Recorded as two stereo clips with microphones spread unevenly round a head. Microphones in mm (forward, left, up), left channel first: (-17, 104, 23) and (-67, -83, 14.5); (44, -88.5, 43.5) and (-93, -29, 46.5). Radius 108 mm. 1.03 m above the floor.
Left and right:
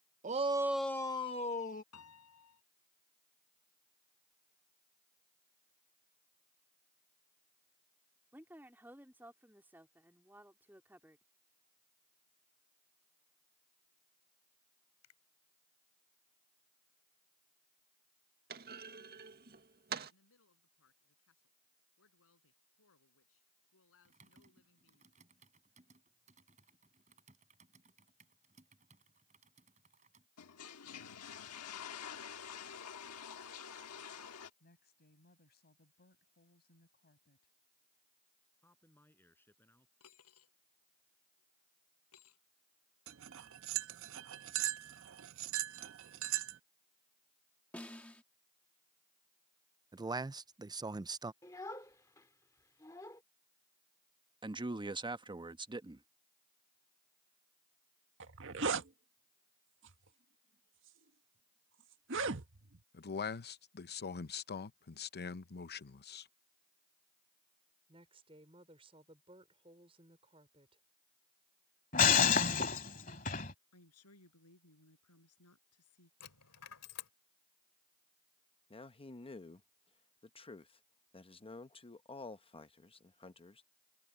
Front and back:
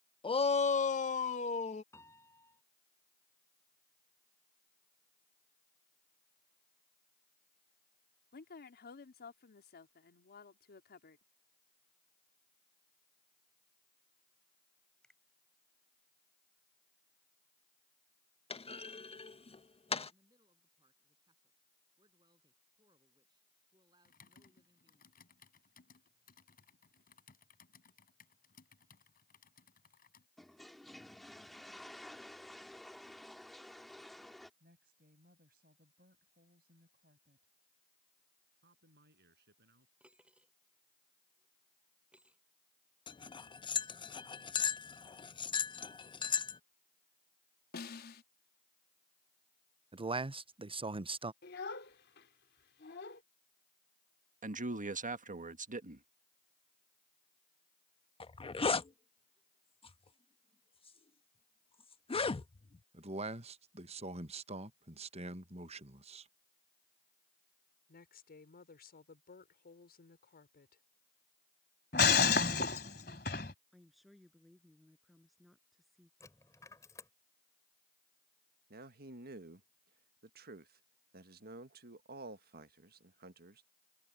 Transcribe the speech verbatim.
Oh! Blinkiron hove himself from the sofa and waddled to a cupboard. In the middle of the park is a castle, where dwells a horrible witch who allows no living being. Next day, Mother saw the burnt holes in the carpet. Hop in my airship and I'll... At last, they saw him stop. And Julius afterwards didn't. At last, they saw him stop and stand motionless. Next day, Mother saw the burnt holes in the carpet. I am sure you believe me when I promise not to see. Now he knew the truth that is known to all fighters and hunters.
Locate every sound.
0.2 s a shout: 70° right; by 1.8 s 25° left
1.9 s a piano: 55° left
8.3 s a woman speaking: 25° right
15.0 s a finger snap: 65° left
18.5 s a clunk: 70° right
20.1 s a man speaking: 85° left
24.1 s typing on a keyboard: 45° right
30.4 s a toilet flushing: 65° left
34.6 s a woman speaking: 115° left
38.6 s a man speaking: 155° left
40.0 s cutlery clinking: 70° left
43.1 s cutlery clinking: 80° right
47.7 s a snare drum: 10° right
49.9 s a man speaking: 165° right
51.4 s a child speaking: straight ahead
54.4 s a man speaking: 170° right
58.2 s a zipper: 75° right
62.9 s a man speaking: 105° left
67.9 s a woman speaking: 40° right
71.9 s breaking glass: 25° left
73.7 s a woman speaking: 65° left
76.2 s a dropped coin: 55° left
78.7 s a man speaking: 140° left